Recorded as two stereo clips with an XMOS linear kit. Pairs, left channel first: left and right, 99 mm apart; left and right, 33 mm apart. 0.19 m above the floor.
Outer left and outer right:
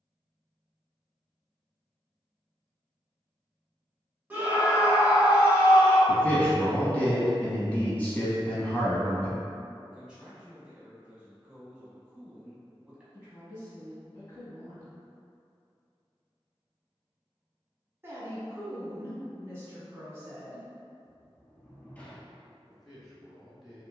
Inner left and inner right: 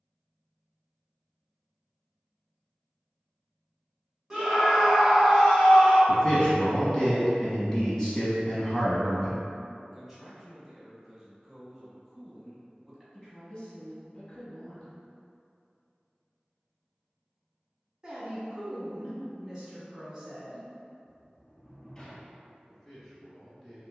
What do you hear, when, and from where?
4.3 s a scream: 20° right (ahead or behind), 1.0 m
6.1 s a man speaking: 15° left (ahead or behind), 1.3 m
9.9 s a man speaking: 10° right (ahead or behind), 1.0 m
13.1 s a woman speaking: 25° left (ahead or behind), 1.7 m
18.0 s a woman speaking: 25° right (ahead or behind), 1.3 m
21.1 s a sliding door: 10° left (ahead or behind), 1.2 m
22.7 s a man speaking: centre (ahead or behind), 1.0 m